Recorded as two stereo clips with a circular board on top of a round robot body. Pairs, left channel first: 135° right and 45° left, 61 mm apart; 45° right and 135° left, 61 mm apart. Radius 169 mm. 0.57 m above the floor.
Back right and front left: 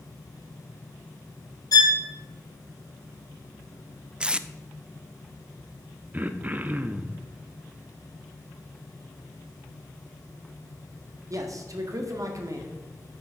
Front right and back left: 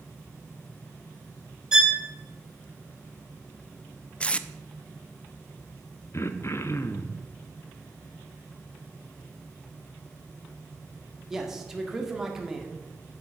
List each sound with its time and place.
1.7 s a violin: 145° right, 1.1 m
4.2 s tape being pulled: 5° right, 0.7 m
6.1 s throat clearing: 10° right, 0.8 m
11.3 s a man speaking: 55° left, 1.7 m